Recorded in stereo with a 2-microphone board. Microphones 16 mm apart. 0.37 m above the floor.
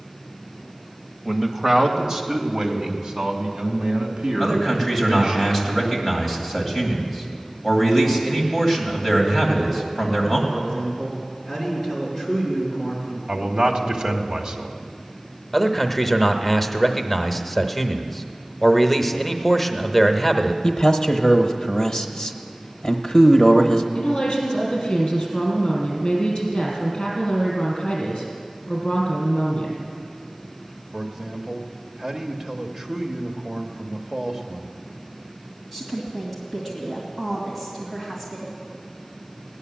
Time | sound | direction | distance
1.2 | a man speaking | 10° right (ahead or behind) | 1.6 m
4.4 | a man speaking | centre (ahead or behind) | 2.5 m
10.5 | a man speaking | 5° left (ahead or behind) | 4.5 m
13.3 | a man speaking | 50° right (ahead or behind) | 1.6 m
15.5 | a man speaking | 10° left (ahead or behind) | 0.9 m
20.6 | a man speaking | 35° left (ahead or behind) | 1.0 m
23.9 | a woman speaking | 50° left (ahead or behind) | 4 m
30.9 | a man speaking | 30° right (ahead or behind) | 1.3 m
35.7 | a woman speaking | 10° right (ahead or behind) | 2 m